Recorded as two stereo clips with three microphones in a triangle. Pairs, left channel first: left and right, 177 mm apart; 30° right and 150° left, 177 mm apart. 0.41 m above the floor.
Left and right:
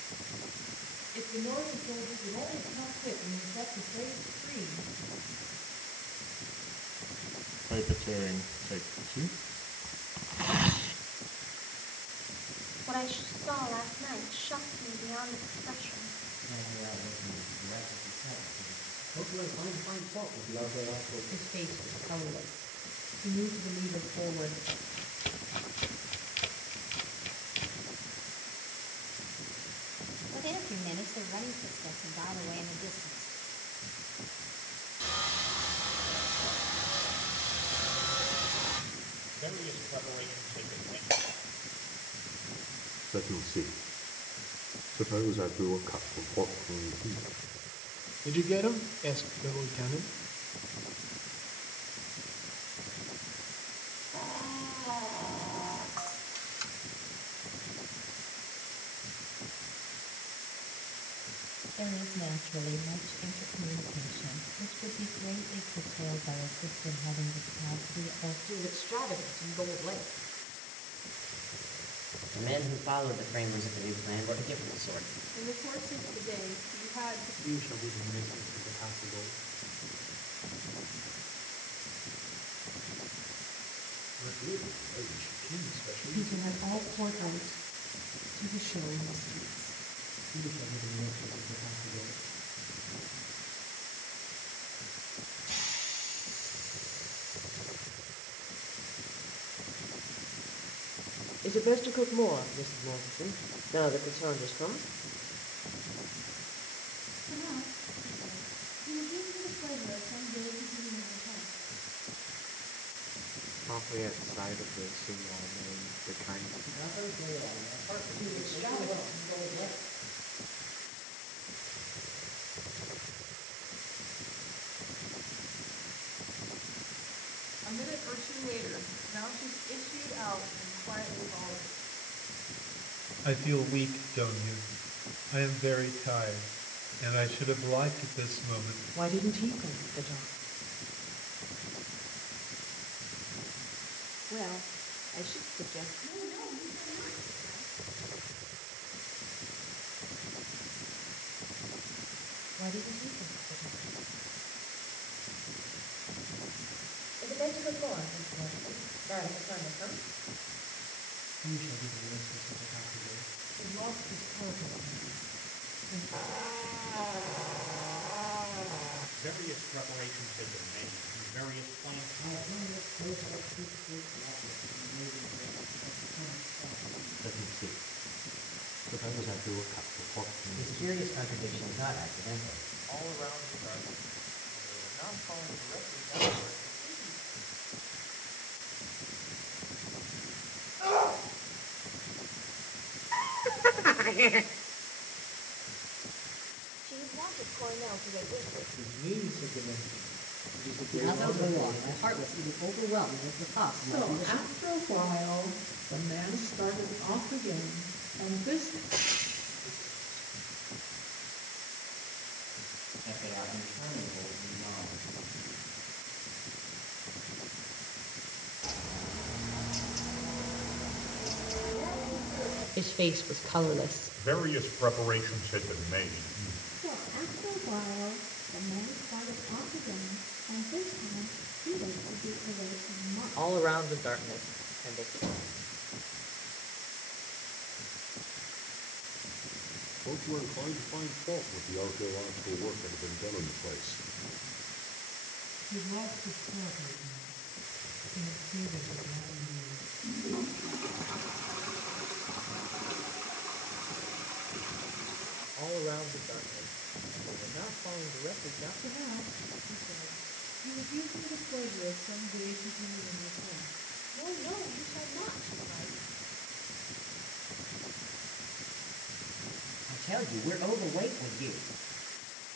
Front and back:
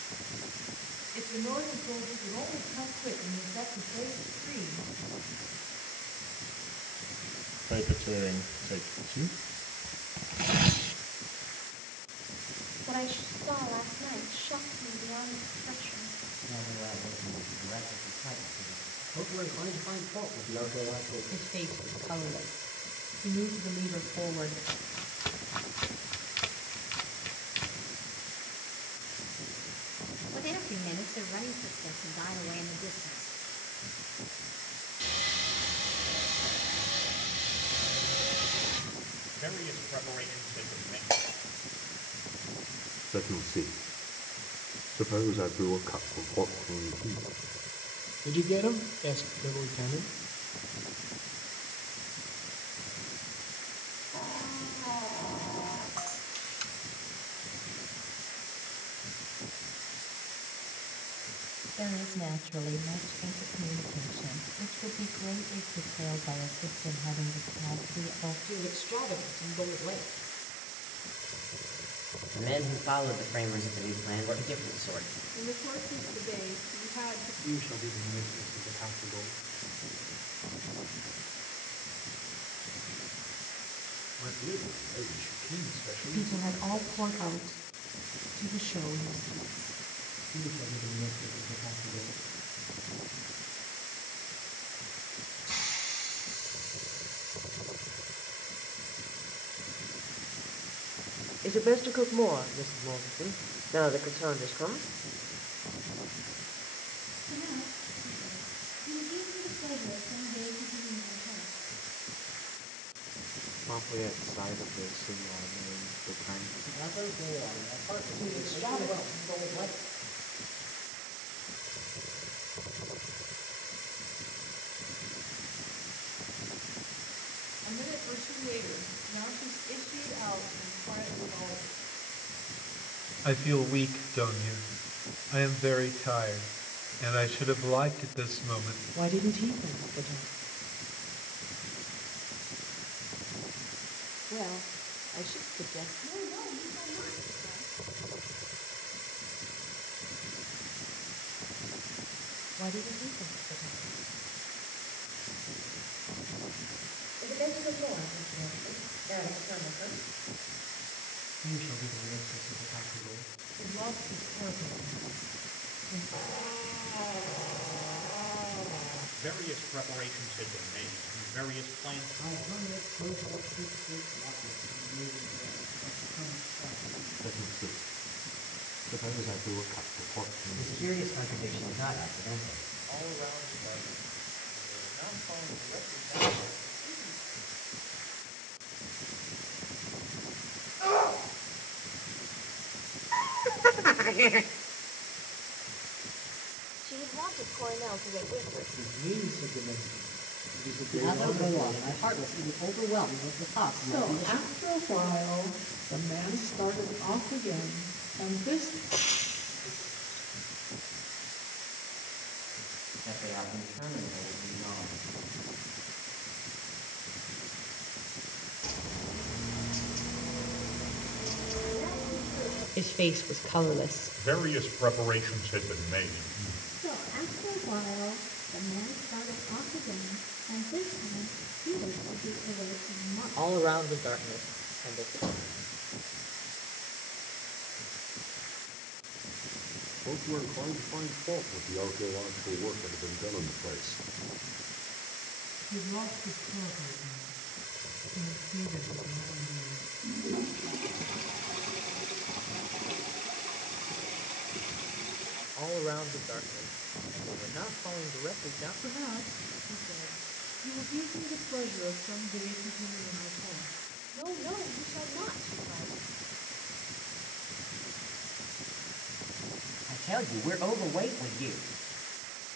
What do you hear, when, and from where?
1.1 s a woman speaking: 130° right, 7.5 m
7.7 s tearing paper: 170° right, 0.6 m
12.9 s a woman speaking: straight behind, 2 m
16.5 s a man speaking: 100° right, 7 m
19.1 s a man speaking: 140° right, 5 m
21.3 s a woman speaking: 115° right, 2 m
24.6 s crumpling: 40° left, 1.2 m
30.3 s a woman speaking: 35° right, 2.5 m
35.0 s sawing: 165° right, 7 m
39.4 s a man speaking: 35° right, 5.5 m
41.1 s breaking glass: 100° right, 2 m
43.1 s a man speaking: 85° right, 0.9 m
48.2 s a man speaking: 10° left, 1.0 m
54.1 s a squeak: straight ahead, 2.5 m
56.0 s a camera shutter: 160° right, 2.5 m
61.8 s a woman speaking: 45° left, 1.5 m
68.5 s a woman speaking: 10° left, 4 m
72.3 s a man speaking: 55° right, 3 m
75.3 s a woman speaking: 5° right, 2.5 m
77.4 s a man speaking: 35° left, 1.4 m
84.2 s a man speaking: 130° right, 5 m
86.0 s a woman speaking: 115° right, 3 m
90.3 s a man speaking: 90° right, 5 m
95.5 s a hiss: 45° right, 5.5 m
101.4 s a woman speaking: 75° left, 0.9 m
107.3 s a woman speaking: 160° right, 6 m
113.7 s a man speaking: 20° right, 0.9 m
116.7 s a man speaking: 80° right, 5 m
118.2 s a woman speaking: 100° right, 8.5 m
127.7 s a woman speaking: 170° right, 3 m
133.2 s a man speaking: 115° right, 1.5 m
138.9 s a woman speaking: 175° right, 1.7 m
144.3 s a woman speaking: 15° right, 1.1 m
146.0 s a woman speaking: 95° right, 7 m
152.6 s a woman speaking: 80° right, 1.5 m
157.2 s a woman speaking: straight behind, 5 m
161.4 s a man speaking: 110° right, 6.5 m
163.6 s a woman speaking: 45° right, 4.5 m
166.1 s a squeak: 5° right, 0.7 m
169.2 s a man speaking: 115° right, 4.5 m
172.2 s a man speaking: 130° right, 8.5 m
177.2 s a man speaking: 30° left, 2 m
180.6 s a man speaking: 40° right, 2.5 m
182.9 s a man speaking: 160° left, 2.5 m
186.1 s chopping: 55° right, 5.5 m
190.8 s a shout: 55° right, 1.3 m
193.1 s laughter: 30° left, 0.9 m
196.8 s a woman speaking: 120° right, 1.2 m
198.8 s a man speaking: 145° right, 5 m
200.9 s a man speaking: 70° right, 2.5 m
203.7 s a woman speaking: 75° right, 4 m
208.9 s frying: 70° right, 0.6 m
213.1 s a man speaking: 140° right, 10 m
218.6 s a bird: 5° right, 2 m
222.8 s a woman speaking: 40° right, 1.0 m
224.2 s a man speaking: 25° left, 1.8 m
226.7 s a woman speaking: 50° right, 3 m
233.4 s a man speaking: 170° left, 0.9 m
235.1 s a door slam: 100° right, 6 m
240.0 s a man speaking: 100° left, 1.1 m
245.7 s a woman speaking: 50° right, 7 m
250.0 s a toilet flushing: 165° right, 1.2 m
255.6 s a man speaking: 115° right, 1.0 m
258.8 s a woman speaking: 125° right, 3.5 m
264.1 s a woman speaking: 105° left, 1.3 m
269.9 s a man speaking: 115° right, 2.5 m